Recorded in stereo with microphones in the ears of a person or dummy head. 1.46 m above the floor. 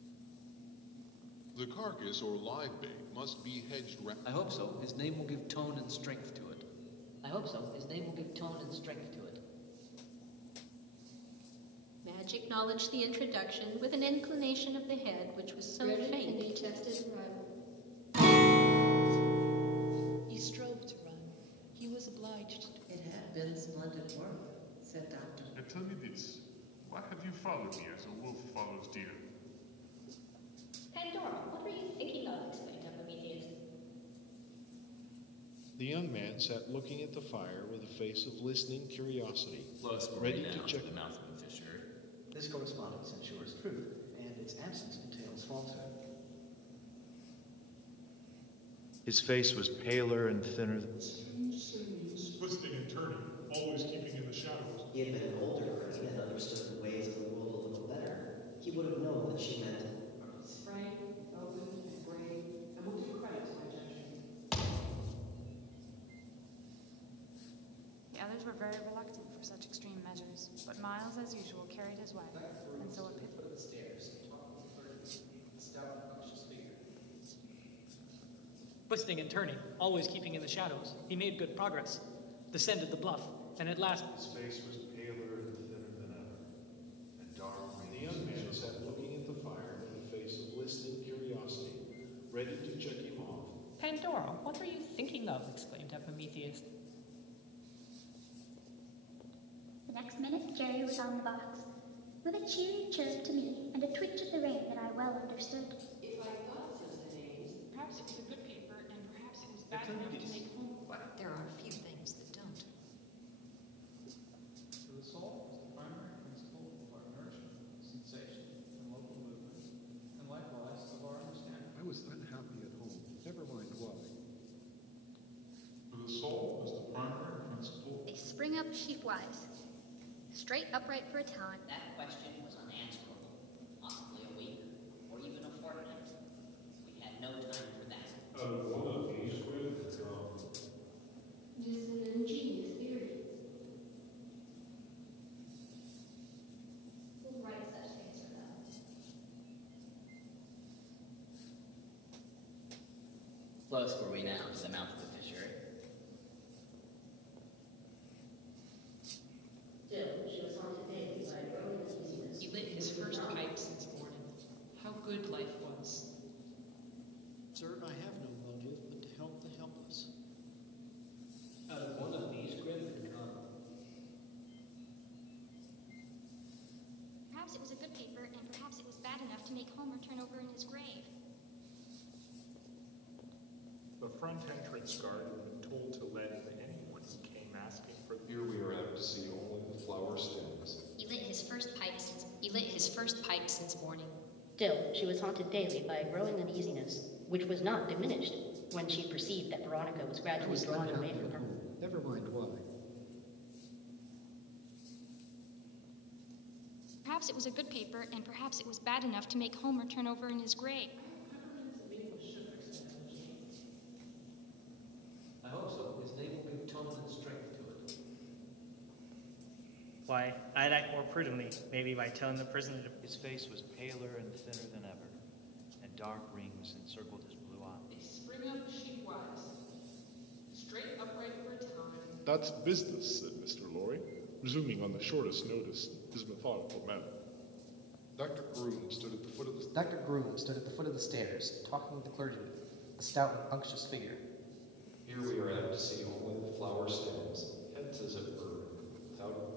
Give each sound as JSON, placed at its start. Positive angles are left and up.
{"t": 1.6, "sound": "a man speaking", "side_deg": 25, "distance_m": 0.7}
{"t": 4.2, "sound": "a man speaking", "side_deg": 60, "distance_m": 1.1}
{"t": 7.2, "sound": "a man speaking", "side_deg": -30, "distance_m": 1.4}
{"t": 12.0, "sound": "a woman speaking", "side_deg": -85, "distance_m": 0.8}
{"t": 15.8, "sound": "a woman speaking", "side_deg": -60, "distance_m": 2.0}
{"t": 18.1, "sound": "a guitar", "side_deg": -30, "distance_m": 0.8}
{"t": 20.3, "sound": "a woman speaking", "side_deg": -50, "distance_m": 1.1}
{"t": 22.9, "sound": "a woman speaking", "side_deg": -65, "distance_m": 2.5}
{"t": 25.6, "sound": "a man speaking", "side_deg": 60, "distance_m": 1.0}
{"t": 30.9, "sound": "a woman speaking", "side_deg": 20, "distance_m": 3.5}
{"t": 35.8, "sound": "a man speaking", "side_deg": 40, "distance_m": 0.7}
{"t": 39.8, "sound": "a man speaking", "side_deg": 75, "distance_m": 1.5}
{"t": 42.3, "sound": "a man speaking", "side_deg": -15, "distance_m": 1.8}
{"t": 49.1, "sound": "a man speaking", "side_deg": 5, "distance_m": 0.6}
{"t": 51.0, "sound": "a woman speaking", "side_deg": -75, "distance_m": 4.0}
{"t": 52.4, "sound": "a man speaking", "side_deg": -85, "distance_m": 2.5}
{"t": 54.9, "sound": "a man speaking", "side_deg": 45, "distance_m": 2.5}
{"t": 60.4, "sound": "a woman speaking", "side_deg": -45, "distance_m": 3.0}
{"t": 64.5, "sound": "a thud", "side_deg": 0, "distance_m": 2.5}
{"t": 68.1, "sound": "a woman speaking", "side_deg": -80, "distance_m": 0.7}
{"t": 72.3, "sound": "a man speaking", "side_deg": -70, "distance_m": 5.5}
{"t": 78.9, "sound": "a man speaking", "side_deg": 50, "distance_m": 0.6}
{"t": 84.1, "sound": "a man speaking", "side_deg": -15, "distance_m": 4.5}
{"t": 87.9, "sound": "a man speaking", "side_deg": 15, "distance_m": 3.0}
{"t": 93.8, "sound": "a woman speaking", "side_deg": 25, "distance_m": 0.7}
{"t": 99.9, "sound": "a woman speaking", "side_deg": -65, "distance_m": 0.8}
{"t": 106.0, "sound": "a woman speaking", "side_deg": -75, "distance_m": 3.5}
{"t": 107.7, "sound": "a woman speaking", "side_deg": -35, "distance_m": 2.5}
{"t": 109.7, "sound": "a man speaking", "side_deg": 15, "distance_m": 2.5}
{"t": 111.2, "sound": "a woman speaking", "side_deg": 85, "distance_m": 1.4}
{"t": 114.9, "sound": "a man speaking", "side_deg": -20, "distance_m": 1.7}
{"t": 121.8, "sound": "a man speaking", "side_deg": 15, "distance_m": 1.1}
{"t": 125.9, "sound": "a man speaking", "side_deg": -45, "distance_m": 3.5}
{"t": 128.1, "sound": "a woman speaking", "side_deg": -60, "distance_m": 0.7}
{"t": 131.7, "sound": "a man speaking", "side_deg": 25, "distance_m": 4.0}
{"t": 138.3, "sound": "a man speaking", "side_deg": 15, "distance_m": 4.5}
{"t": 141.6, "sound": "a woman speaking", "side_deg": -75, "distance_m": 2.5}
{"t": 147.2, "sound": "a woman speaking", "side_deg": -55, "distance_m": 4.0}
{"t": 153.7, "sound": "a man speaking", "side_deg": -15, "distance_m": 1.9}
{"t": 159.9, "sound": "a woman speaking", "side_deg": -50, "distance_m": 5.5}
{"t": 162.4, "sound": "a woman speaking", "side_deg": -50, "distance_m": 2.0}
{"t": 167.6, "sound": "a man speaking", "side_deg": 75, "distance_m": 1.1}
{"t": 171.7, "sound": "a man speaking", "side_deg": 45, "distance_m": 3.0}
{"t": 177.3, "sound": "a woman speaking", "side_deg": -65, "distance_m": 1.1}
{"t": 184.0, "sound": "a man speaking", "side_deg": -75, "distance_m": 1.3}
{"t": 188.3, "sound": "a man speaking", "side_deg": 25, "distance_m": 2.0}
{"t": 191.0, "sound": "a woman speaking", "side_deg": 55, "distance_m": 2.0}
{"t": 192.4, "sound": "a woman speaking", "side_deg": 75, "distance_m": 1.2}
{"t": 194.6, "sound": "a woman speaking", "side_deg": -5, "distance_m": 1.5}
{"t": 200.4, "sound": "a man speaking", "side_deg": -60, "distance_m": 1.0}
{"t": 207.1, "sound": "a woman speaking", "side_deg": 75, "distance_m": 0.5}
{"t": 211.0, "sound": "a woman speaking", "side_deg": -80, "distance_m": 5.0}
{"t": 215.4, "sound": "a man speaking", "side_deg": -40, "distance_m": 4.0}
{"t": 220.1, "sound": "a man speaking", "side_deg": -50, "distance_m": 0.6}
{"t": 223.0, "sound": "a man speaking", "side_deg": -5, "distance_m": 0.8}
{"t": 227.9, "sound": "a woman speaking", "side_deg": 25, "distance_m": 4.5}
{"t": 232.3, "sound": "a man speaking", "side_deg": -50, "distance_m": 0.7}
{"t": 238.2, "sound": "a man speaking", "side_deg": 5, "distance_m": 1.3}
{"t": 239.8, "sound": "a man speaking", "side_deg": -25, "distance_m": 0.8}
{"t": 245.1, "sound": "a man speaking", "side_deg": -30, "distance_m": 4.5}